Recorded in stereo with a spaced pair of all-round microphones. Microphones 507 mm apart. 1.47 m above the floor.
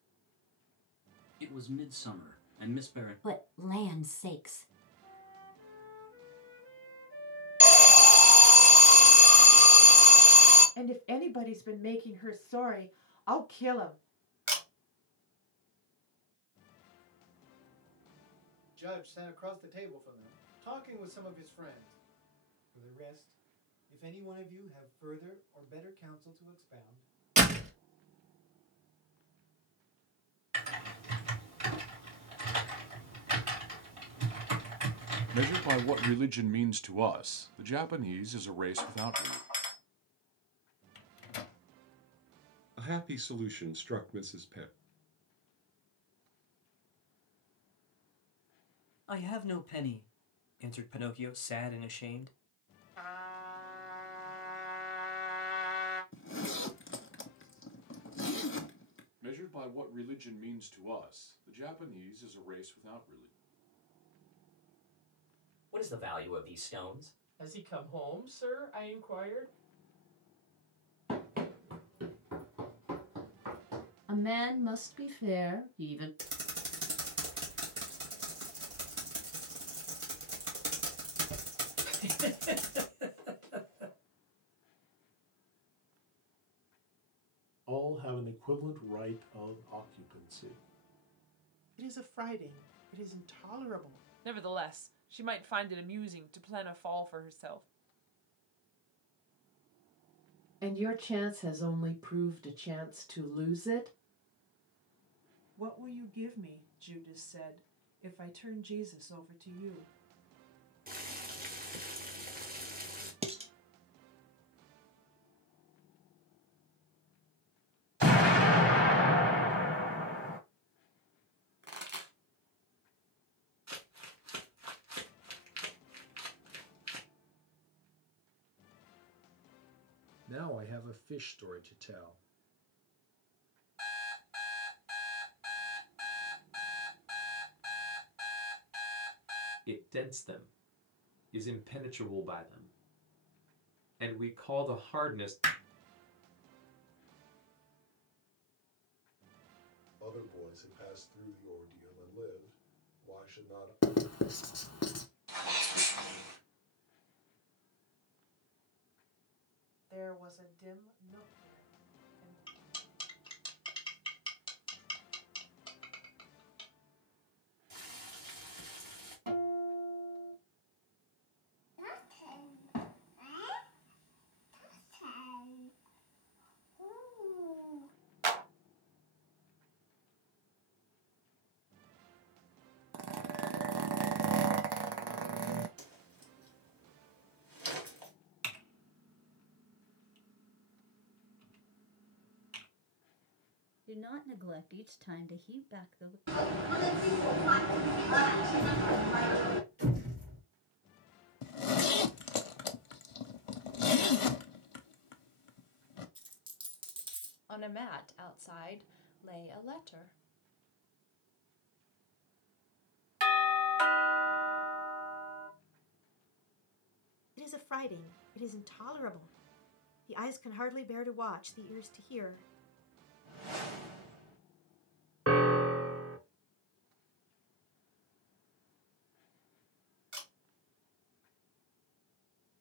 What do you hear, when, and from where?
1.4 s a man speaking: 35° right (ahead or behind), 1.5 m
3.2 s a woman speaking: 40° left (ahead or behind), 1.2 m
5.0 s a flute: 45° right (ahead or behind), 2 m
7.6 s an alarm: 15° left (ahead or behind), 0.5 m
10.8 s a woman speaking: 40° left (ahead or behind), 0.8 m
14.5 s a camera shutter: 65° right (ahead or behind), 1.5 m
18.8 s a man speaking: 85° right, 2 m
22.7 s a man speaking: 80° right, 3 m
27.4 s a door slam: 15° right (ahead or behind), 1.3 m
30.5 s typing on a keyboard: 85° right, 3 m
35.3 s a man speaking: 55° right (ahead or behind), 0.5 m
38.8 s a doorbell: 15° left (ahead or behind), 1.2 m
41.0 s a microwave: 85° left, 0.6 m
42.8 s a man speaking: 20° right (ahead or behind), 0.8 m
49.1 s a man speaking: 75° left (ahead or behind), 0.7 m
53.0 s a trumpet: 75° left (ahead or behind), 0.9 m
56.1 s a zipper: 25° left (ahead or behind), 0.7 m
59.2 s a man speaking: 60° right (ahead or behind), 1.8 m
65.7 s a man speaking: 85° right, 3 m
67.4 s a woman speaking: 75° right (ahead or behind), 3 m
71.1 s running footsteps: 10° right (ahead or behind), 1.5 m; by 73.9 s 50° right (ahead or behind), 2.5 m
74.1 s a woman speaking: 45° right (ahead or behind), 1.4 m
76.2 s typing on a keyboard: 75° right (ahead or behind), 1.6 m
81.8 s a giggle: 80° right, 2.5 m
87.7 s a man speaking: 45° right (ahead or behind), 1.7 m
91.8 s a woman speaking: 70° right (ahead or behind), 0.9 m
94.2 s a woman speaking: 60° right (ahead or behind), 0.6 m
100.6 s a woman speaking: 5° right (ahead or behind), 1.2 m
105.6 s a woman speaking: 50° right (ahead or behind), 1.3 m
110.9 s boiling: 15° right (ahead or behind), 1.2 m
113.2 s dishes clattering: 10° right (ahead or behind), 0.7 m
118.0 s an explosion: 50° right (ahead or behind), 2.5 m
121.6 s a pop: 20° right (ahead or behind), 1.4 m
123.7 s crumpling: 30° right (ahead or behind), 1.4 m
130.3 s a man speaking: 30° right (ahead or behind), 0.5 m
133.8 s an alarm clock: 70° right (ahead or behind), 3.5 m
139.7 s a man speaking: 45° right (ahead or behind), 1.7 m
145.4 s hammering: 15° right (ahead or behind), 1.7 m
150.0 s a man speaking: 80° right, 3 m
153.8 s writing: 30° left (ahead or behind), 0.6 m
155.3 s a sneeze: 60° right (ahead or behind), 2.5 m
159.9 s a woman speaking: 80° right, 3.5 m
162.5 s cutlery clinking: 10° left (ahead or behind), 1.8 m
167.7 s boiling: 65° right (ahead or behind), 2.5 m
169.3 s a guitar: 70° right (ahead or behind), 3 m
171.8 s a child speaking: 50° left (ahead or behind), 1.1 m
178.2 s a clap: 65° right (ahead or behind), 0.7 m
182.9 s a zipper: 50° right (ahead or behind), 0.5 m
185.8 s a whoosh: 40° right (ahead or behind), 1.5 m
188.4 s typing on a keyboard: 30° right (ahead or behind), 1.0 m
193.9 s a woman speaking: 20° right (ahead or behind), 0.7 m
196.3 s a bird: 65° right (ahead or behind), 3.5 m
198.6 s a thud: 65° right (ahead or behind), 2.5 m
201.4 s a zipper: 80° left, 0.7 m
206.2 s a dropped coin: 10° right (ahead or behind), 0.7 m
207.5 s a woman speaking: 70° left (ahead or behind), 0.7 m
213.2 s a doorbell: 60° right (ahead or behind), 1.8 m
217.4 s a woman speaking: 35° left (ahead or behind), 0.6 m
223.2 s a whoosh: 70° right (ahead or behind), 1.3 m
225.3 s a piano: 30° right (ahead or behind), 0.6 m
230.1 s a camera shutter: 75° right (ahead or behind), 2.5 m